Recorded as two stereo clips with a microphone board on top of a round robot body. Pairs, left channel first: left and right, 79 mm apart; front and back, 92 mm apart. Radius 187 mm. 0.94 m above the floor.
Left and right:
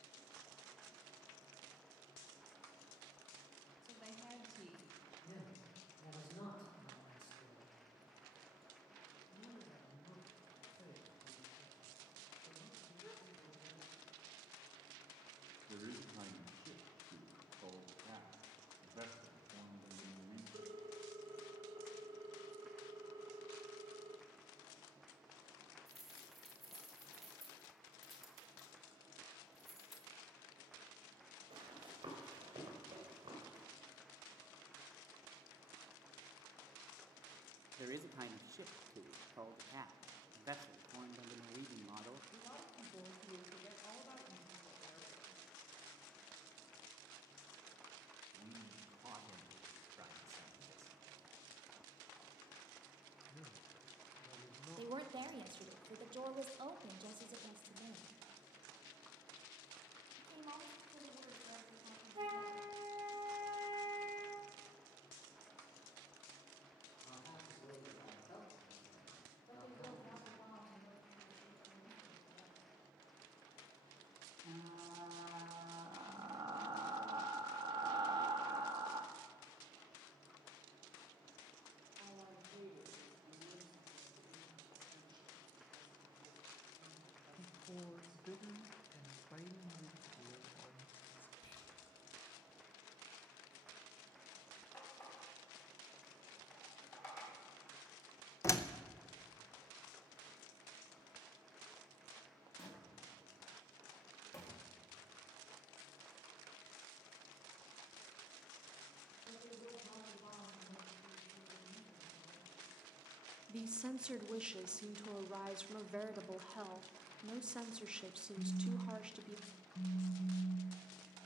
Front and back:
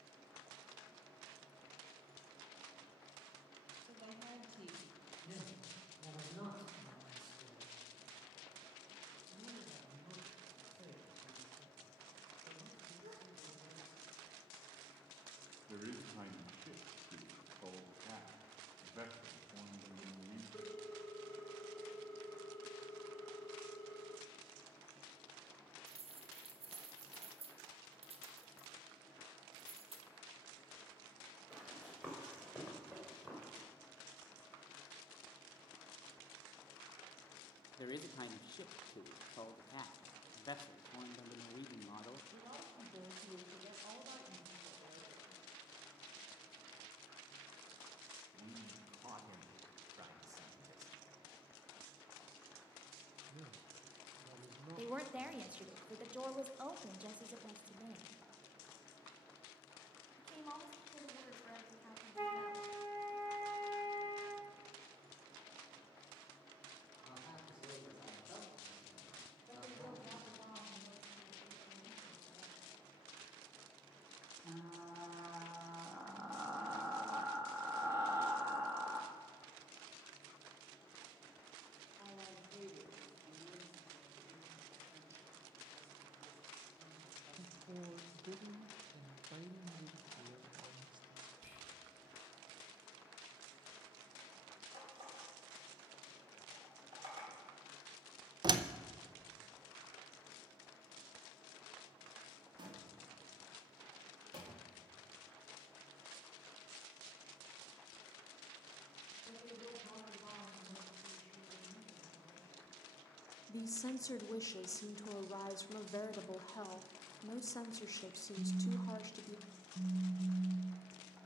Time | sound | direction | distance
3.8 | a woman speaking | straight behind | 1.9 m
5.2 | a man speaking | 95° left | 4.5 m
9.3 | a man speaking | 130° left | 1.4 m
13.0 | a gasp | 175° left | 0.8 m
15.7 | a man speaking | 115° right | 1.1 m
20.5 | a ringtone | 80° right | 1.1 m
25.9 | keys jangling | straight behind | 1.0 m
31.5 | running footsteps | 110° right | 5 m
37.8 | a man speaking | 40° right | 0.6 m
42.3 | a woman speaking | 150° left | 1.5 m
48.3 | a man speaking | 130° right | 1.4 m
53.3 | a man speaking | 160° left | 0.7 m
54.8 | a woman speaking | 100° right | 0.8 m
60.2 | a woman speaking | 85° right | 1.9 m
62.1 | a flute | 100° right | 2.5 m
67.0 | a man speaking | 100° left | 4.5 m
69.5 | a woman speaking | 120° left | 5 m
74.4 | frying | 120° right | 1.7 m
82.0 | a woman speaking | 115° right | 3 m
87.4 | a woman speaking | 155° left | 0.8 m
91.4 | whispering | 115° left | 2.5 m
94.7 | a running tap | 145° left | 4.5 m
98.4 | a door slam | 140° left | 0.7 m
102.6 | a door slam | 140° left | 1.9 m
109.2 | a woman speaking | 75° left | 6 m
113.5 | a woman speaking | 15° right | 0.7 m
118.4 | a phone buzzing | 135° left | 1.0 m